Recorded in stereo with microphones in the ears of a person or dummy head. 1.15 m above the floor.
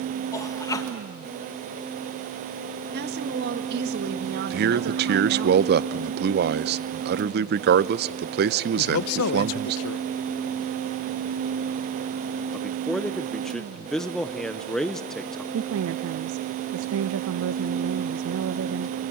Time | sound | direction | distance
0.3 | a man speaking | 15° left (ahead or behind) | 1.7 m
2.9 | a woman speaking | 50° right (ahead or behind) | 1.3 m
4.5 | a man speaking | 55° right (ahead or behind) | 0.5 m
8.8 | a man speaking | 80° left | 0.6 m
12.5 | a man speaking | centre (ahead or behind) | 0.6 m
15.5 | a woman speaking | 80° right | 0.5 m